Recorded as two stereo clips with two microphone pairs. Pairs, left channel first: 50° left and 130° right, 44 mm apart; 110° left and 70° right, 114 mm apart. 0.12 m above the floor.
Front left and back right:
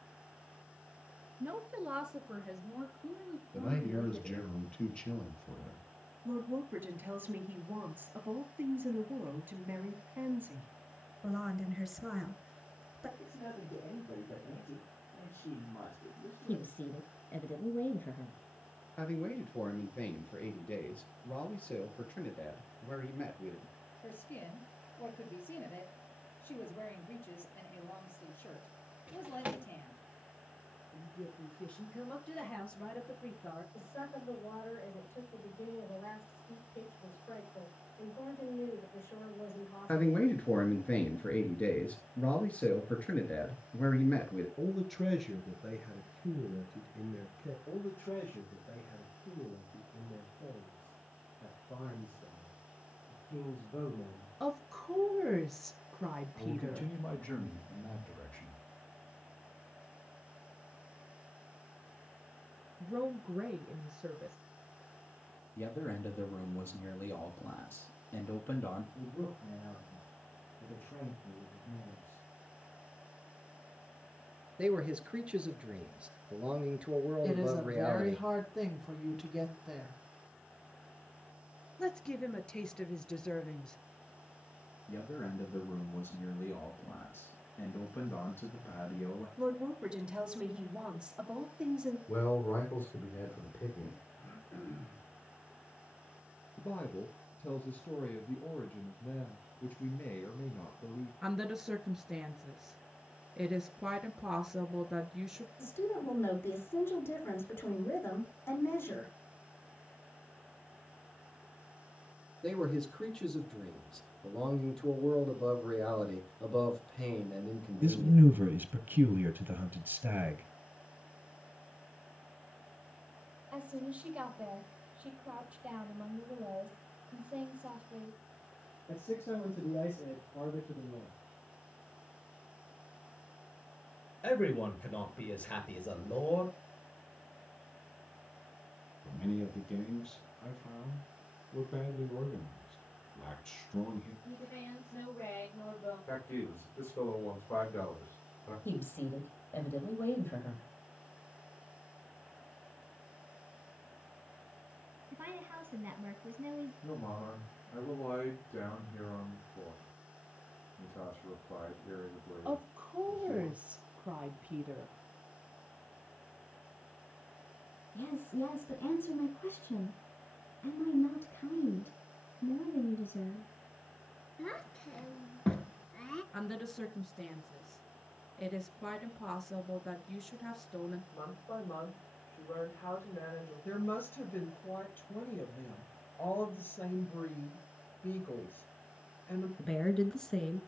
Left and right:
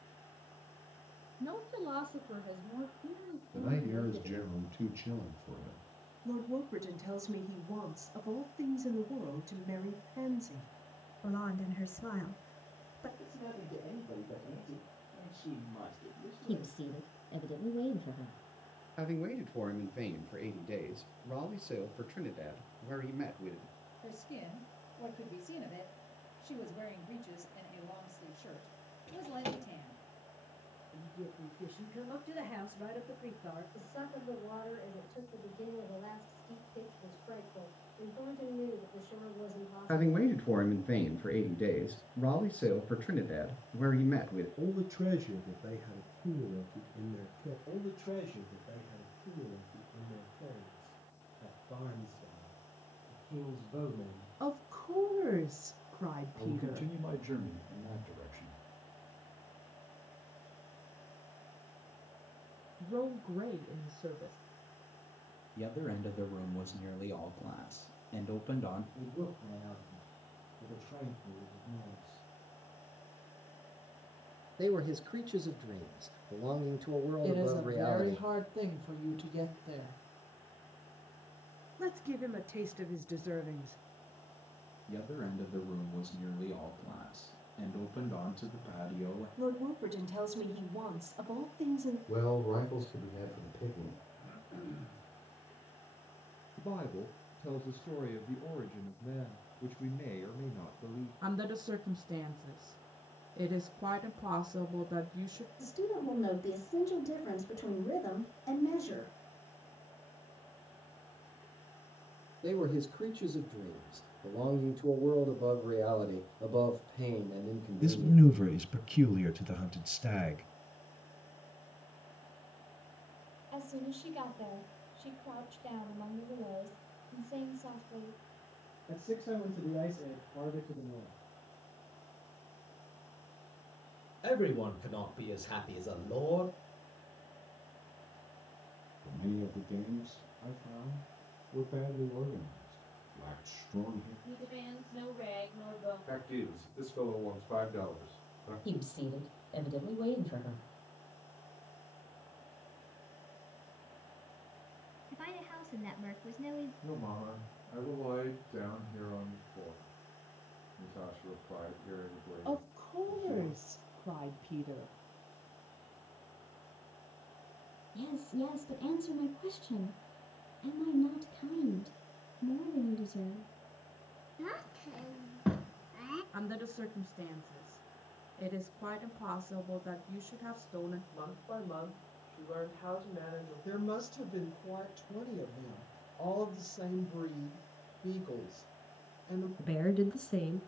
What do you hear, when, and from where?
1.4 s a woman speaking: 115° right, 1.6 m; by 4.4 s 20° right, 4 m
3.5 s a man speaking: 10° right, 3 m
6.2 s a woman speaking: 120° right, 1.9 m
11.2 s a woman speaking: 150° left, 1.7 m
13.2 s a man speaking: 40° left, 7.5 m
16.5 s a woman speaking: 80° left, 3 m
19.0 s a man speaking: 10° left, 2.5 m
24.0 s a woman speaking: 50° left, 3 m
29.1 s a drawer: 70° right, 3.5 m
30.9 s a woman speaking: straight ahead, 2.5 m
33.7 s a woman speaking: 50° left, 7.5 m
39.9 s a man speaking: 40° left, 1.7 m
44.6 s a man speaking: 35° right, 1.6 m
47.7 s a man speaking: 15° left, 5 m
54.4 s a woman speaking: 35° right, 1.6 m
56.3 s a man speaking: 5° right, 4.5 m
62.8 s a woman speaking: 70° right, 1.4 m
65.6 s a man speaking: 40° left, 2.5 m
69.0 s a man speaking: 20° left, 5 m
74.6 s a man speaking: 85° right, 1.6 m
77.2 s a woman speaking: 45° right, 3.5 m
81.8 s a woman speaking: 15° right, 1.5 m
84.9 s a man speaking: 30° left, 3.5 m
89.4 s a woman speaking: 65° right, 4 m
92.1 s a man speaking: 55° left, 4 m
94.2 s throat clearing: 45° left, 7 m
96.6 s a woman speaking: 40° left, 1.5 m
101.2 s a woman speaking: 60° right, 1.3 m
105.6 s a woman speaking: 50° left, 5.5 m
112.4 s a man speaking: 25° right, 4 m
117.8 s a man speaking: 150° right, 2 m
123.5 s a woman speaking: 75° right, 4 m
128.9 s a man speaking: 30° left, 5 m
134.2 s a man speaking: 70° left, 2.5 m
139.0 s a man speaking: 20° right, 3 m
144.2 s a woman speaking: 40° left, 8.5 m
146.1 s a man speaking: 45° left, 9.5 m
148.7 s a woman speaking: 60° left, 4 m
155.1 s a woman speaking: 145° right, 2.5 m
156.8 s a man speaking: 35° left, 4 m
162.4 s a woman speaking: 80° right, 2 m
167.9 s a woman speaking: 70° left, 3.5 m
174.4 s a child speaking: straight ahead, 0.7 m
176.3 s a woman speaking: 25° right, 1.9 m
181.1 s a woman speaking: 45° left, 10 m
183.7 s a woman speaking: 70° left, 3 m
189.6 s a woman speaking: 40° left, 1.0 m